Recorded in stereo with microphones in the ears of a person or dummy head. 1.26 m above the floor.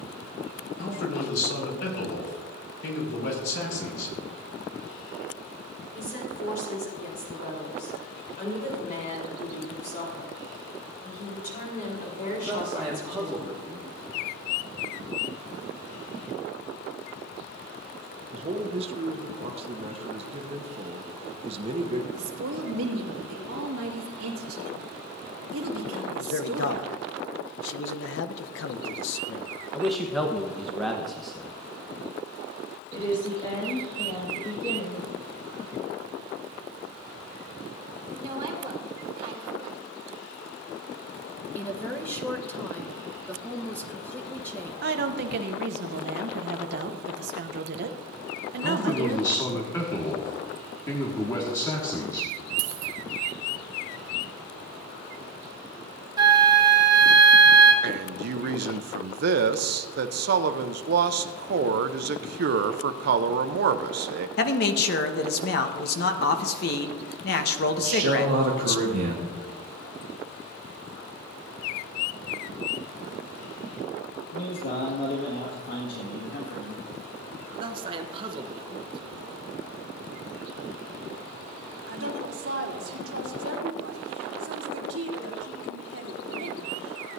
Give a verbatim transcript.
Alfred was the son of Ethelwulf, king of the West Saxons. He sent forces against the rebels, under the command of the Duke of Suffolk. He returned them a very short science puzzle. The whole history of the Foxley Master is different from his many good. Spoiled minion of the Almighty's antidote. It'll become a very dark. She was in the habit of coming to the spring. I wish you'd help me with these rabbits, he said. It is the end and the beginning. No, I won't. In a very short time, the home was completely changed. I don't think any reasonable man can have a doubt that the scoundrel did it. And now, my dear, was the son of Ethelwulf, king of the West Saxons. From this, that Sullivan's lost cord is a cure for cholera morbus, eh? Having made sure that his mouth was not off his feet, Nash rolled a cigarette. Shell out of Caribbean. Means that I'm not even out to find Jimmy and Humphrey. Else I am puzzled. I don't know Silas, who trusts everybody, since the key that he can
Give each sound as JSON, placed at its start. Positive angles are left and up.
{"t": 0.8, "sound": "a man speaking", "side_deg": 70, "distance_m": 5.0}
{"t": 5.9, "sound": "a woman speaking", "side_deg": 50, "distance_m": 4.0}
{"t": 12.4, "sound": "a man speaking", "side_deg": -5, "distance_m": 1.6}
{"t": 18.3, "sound": "a man speaking", "side_deg": -35, "distance_m": 0.9}
{"t": 22.1, "sound": "a woman speaking", "side_deg": -85, "distance_m": 2.0}
{"t": 26.2, "sound": "a man speaking", "side_deg": 70, "distance_m": 0.8}
{"t": 29.7, "sound": "a man speaking", "side_deg": 0, "distance_m": 1.1}
{"t": 32.9, "sound": "a woman speaking", "side_deg": 25, "distance_m": 1.9}
{"t": 38.1, "sound": "a woman speaking", "side_deg": -25, "distance_m": 3.0}
{"t": 41.5, "sound": "a woman speaking", "side_deg": 10, "distance_m": 1.1}
{"t": 44.8, "sound": "a woman speaking", "side_deg": -55, "distance_m": 0.8}
{"t": 48.6, "sound": "a man speaking", "side_deg": 20, "distance_m": 1.8}
{"t": 52.6, "sound": "a dropped coin", "side_deg": -20, "distance_m": 1.4}
{"t": 56.2, "sound": "a flute", "side_deg": -20, "distance_m": 0.8}
{"t": 57.8, "sound": "a man speaking", "side_deg": -60, "distance_m": 0.7}
{"t": 64.4, "sound": "a man speaking", "side_deg": 60, "distance_m": 0.9}
{"t": 67.8, "sound": "a man speaking", "side_deg": -55, "distance_m": 1.3}
{"t": 74.3, "sound": "a man speaking", "side_deg": 70, "distance_m": 2.0}
{"t": 77.6, "sound": "a man speaking", "side_deg": -30, "distance_m": 0.9}
{"t": 81.9, "sound": "a woman speaking", "side_deg": -80, "distance_m": 2.5}